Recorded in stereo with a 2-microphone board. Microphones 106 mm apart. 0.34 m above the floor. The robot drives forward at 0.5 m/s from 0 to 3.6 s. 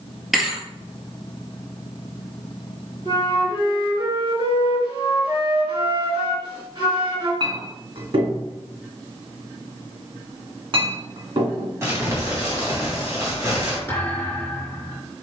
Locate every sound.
0.3 s a thud: centre (ahead or behind), 1.9 m
3.0 s a flute: 50° right (ahead or behind), 3.5 m
7.4 s a clink: 55° right (ahead or behind), 2 m
11.8 s crumpling: 25° right (ahead or behind), 2.5 m
13.9 s a thud: 15° left (ahead or behind), 3.5 m